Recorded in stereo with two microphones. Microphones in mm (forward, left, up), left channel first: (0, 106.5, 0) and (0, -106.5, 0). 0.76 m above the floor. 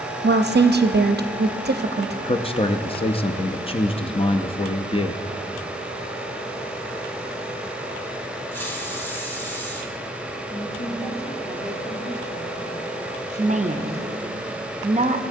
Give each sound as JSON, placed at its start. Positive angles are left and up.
{"t": 0.2, "sound": "a woman speaking", "side_deg": -50, "distance_m": 0.6}
{"t": 2.2, "sound": "a man speaking", "side_deg": 25, "distance_m": 0.5}
{"t": 8.5, "sound": "a hiss", "side_deg": 10, "distance_m": 0.9}
{"t": 10.5, "sound": "a woman speaking", "side_deg": 30, "distance_m": 1.4}
{"t": 13.4, "sound": "a woman speaking", "side_deg": -35, "distance_m": 0.5}